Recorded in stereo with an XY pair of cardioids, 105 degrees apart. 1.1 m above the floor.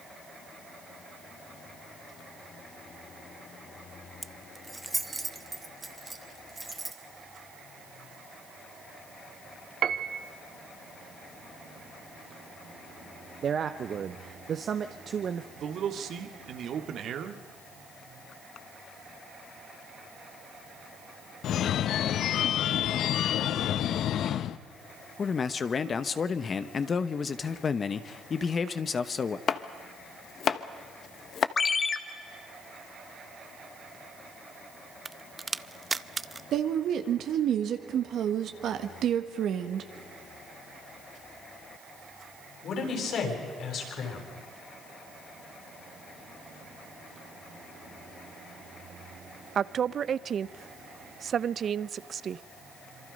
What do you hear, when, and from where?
4.2 s keys jangling: straight ahead, 0.5 m; by 7.0 s 25° right, 3 m
9.8 s a piano: 55° right, 1.3 m
13.4 s a man speaking: 50° right, 0.9 m
15.6 s a man speaking: 60° right, 2 m
21.4 s a phone ringing: 70° left, 0.6 m
25.2 s a man speaking: 40° left, 1.0 m
29.5 s chopping: 55° left, 1.0 m
31.6 s a ringtone: 35° left, 1.4 m
35.0 s a crack: 25° right, 0.6 m
36.5 s a woman speaking: 65° right, 1.5 m
42.6 s a man speaking: 65° left, 7.5 m
49.5 s a woman speaking: 50° right, 0.5 m